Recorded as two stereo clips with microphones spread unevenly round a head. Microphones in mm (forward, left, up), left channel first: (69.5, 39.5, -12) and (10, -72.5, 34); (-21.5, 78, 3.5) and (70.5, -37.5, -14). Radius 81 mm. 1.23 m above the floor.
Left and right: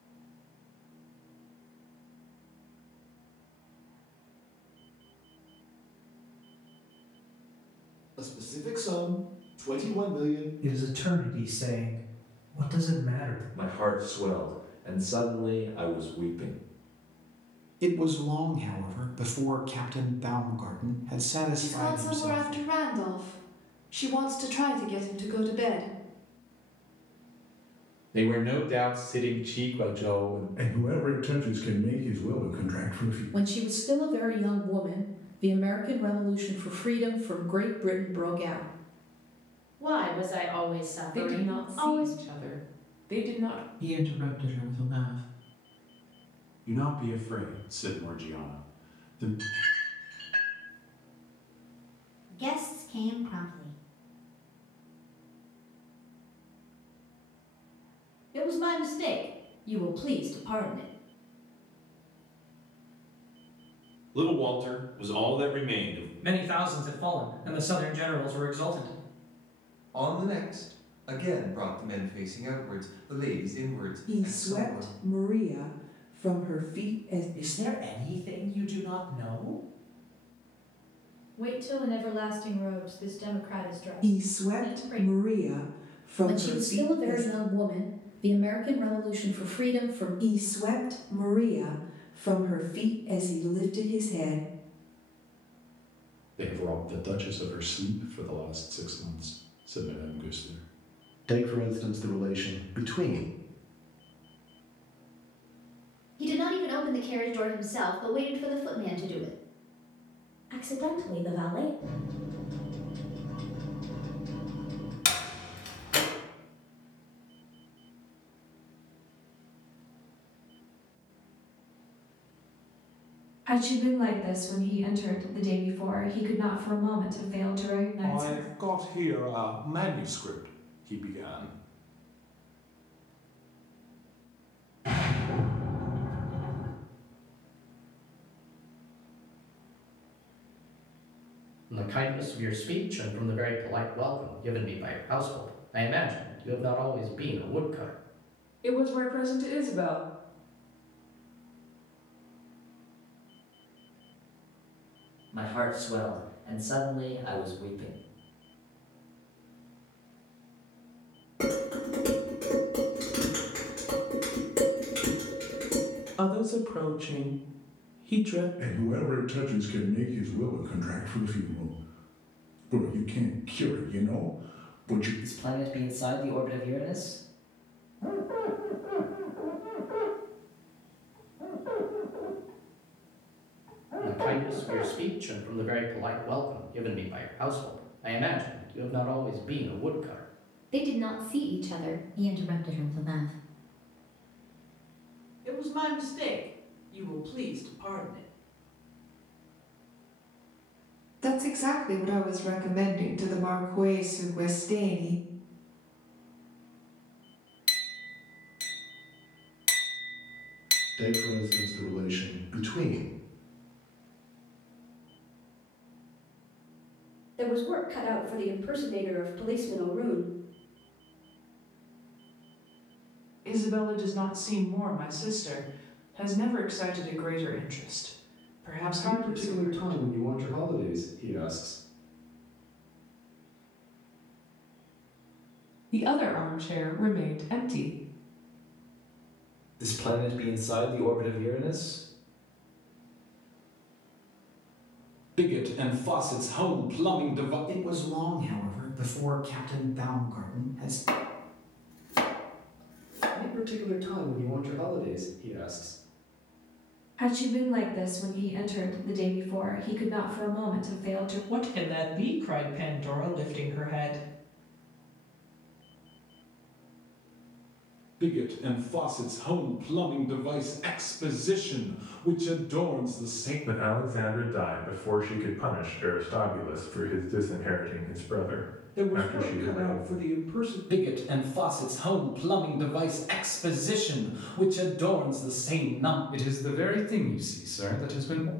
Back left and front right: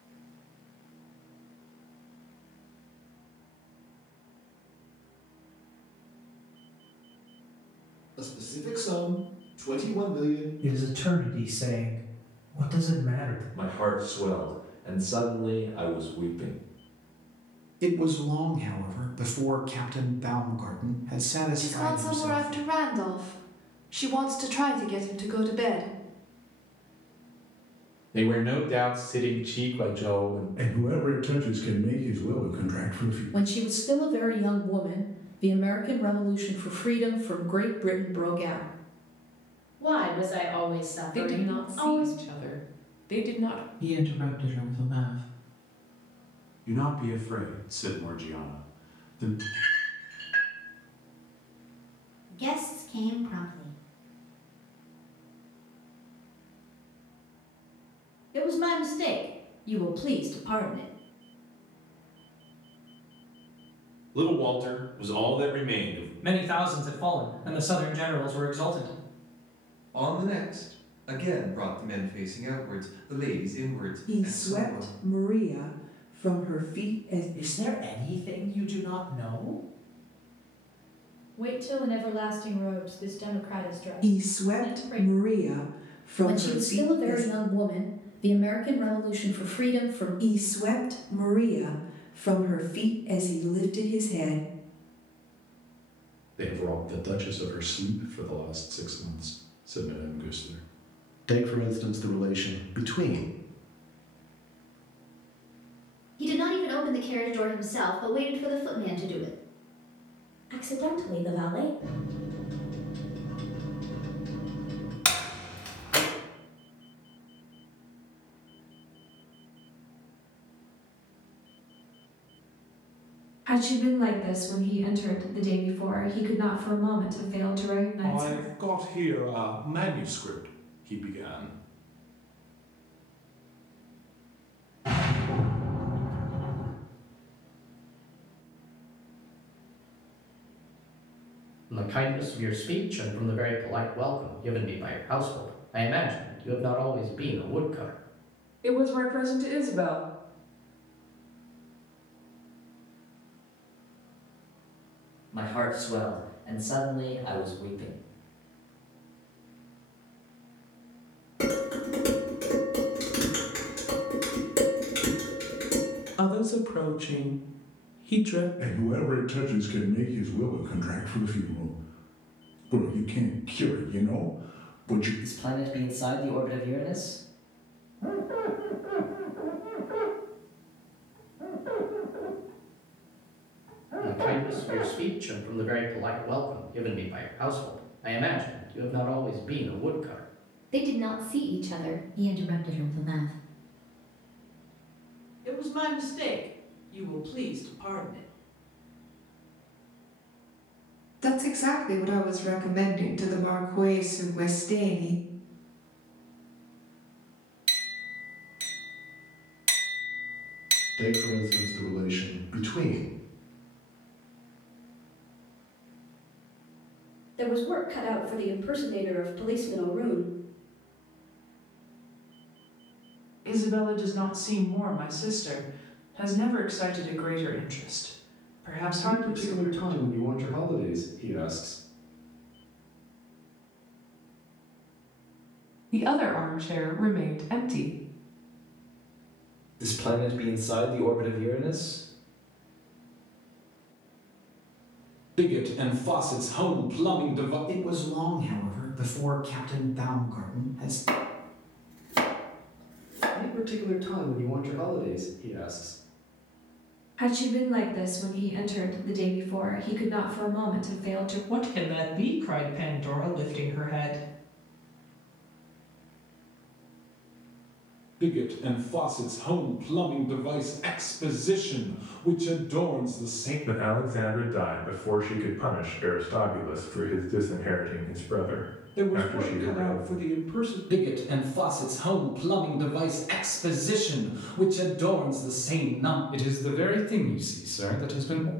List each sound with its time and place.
8.2 s a man speaking: 165° left, 1.6 m
10.6 s a man speaking: 125° right, 1.1 m
13.5 s a man speaking: 165° right, 1.3 m
17.8 s a man speaking: 70° right, 0.5 m
21.6 s a woman speaking: 35° left, 0.8 m
28.1 s a man speaking: 155° right, 1.1 m
30.6 s a man speaking: straight ahead, 0.8 m
33.3 s a woman speaking: 175° right, 0.6 m
39.8 s a woman speaking: 160° left, 1.5 m
41.1 s a woman speaking: 155° left, 0.5 m
43.8 s a woman speaking: 140° right, 1.2 m
46.7 s a man speaking: 115° left, 1.2 m
49.4 s a clink: 160° right, 1.3 m
52.3 s a woman speaking: 120° left, 1.3 m
58.3 s a woman speaking: 110° left, 1.1 m
64.2 s a man speaking: 80° right, 0.8 m
66.2 s a man speaking: 145° right, 1.4 m
69.9 s a woman speaking: 50° right, 1.0 m
74.1 s a woman speaking: 125° left, 1.2 m
77.3 s a man speaking: 155° right, 0.9 m
81.4 s a woman speaking: 80° left, 0.8 m
84.0 s a woman speaking: 165° left, 0.7 m
86.2 s a woman speaking: 175° right, 0.5 m
90.2 s a woman speaking: 105° left, 0.6 m
96.4 s a man speaking: 85° right, 0.8 m
101.3 s a man speaking: 140° left, 0.6 m
106.2 s a woman speaking: 140° left, 1.7 m
110.5 s a woman speaking: 130° left, 1.5 m
111.8 s a microwave: 140° left, 1.7 m
115.0 s a door slam: 45° left, 0.9 m
123.5 s a woman speaking: 155° left, 1.6 m
128.0 s a man speaking: 45° right, 0.6 m
134.8 s a whoosh: 120° right, 1.1 m
141.7 s a man speaking: 135° right, 0.9 m
148.6 s a woman speaking: 20° left, 0.8 m
155.3 s a man speaking: 170° right, 1.9 m
161.4 s dishes clattering: 150° left, 1.4 m
166.2 s a woman speaking: 145° left, 0.6 m
168.6 s a man speaking: 165° right, 1.0 m
175.2 s a man speaking: 70° left, 1.0 m
178.0 s a squeak: 25° right, 1.2 m
184.0 s a man speaking: 80° right, 0.9 m
190.7 s a woman speaking: 85° right, 0.6 m
192.2 s a woman speaking: 45° right, 0.8 m
195.4 s a woman speaking: 160° left, 1.6 m
201.2 s a woman speaking: 160° left, 1.1 m
207.7 s a clink: 5° left, 0.9 m
211.0 s a man speaking: 170° right, 1.8 m
217.4 s a woman speaking: 150° left, 1.5 m
223.4 s a woman speaking: 145° left, 1.5 m
229.0 s a man speaking: 145° left, 1.2 m
235.9 s a woman speaking: 30° left, 1.1 m
239.8 s a man speaking: 20° left, 0.8 m
245.4 s a man speaking: 90° right, 0.8 m
247.7 s a man speaking: 140° right, 0.9 m
251.1 s chopping: 5° right, 1.2 m
253.3 s a man speaking: 145° right, 1.0 m
257.2 s a woman speaking: 130° left, 1.4 m
261.5 s a woman speaking: 140° right, 1.3 m
268.2 s a man speaking: 155° right, 1.3 m
273.7 s a man speaking: 120° left, 1.1 m
279.0 s a woman speaking: 165° right, 1.2 m
280.9 s a man speaking: 55° right, 0.9 m
286.3 s a man speaking: 80° left, 0.6 m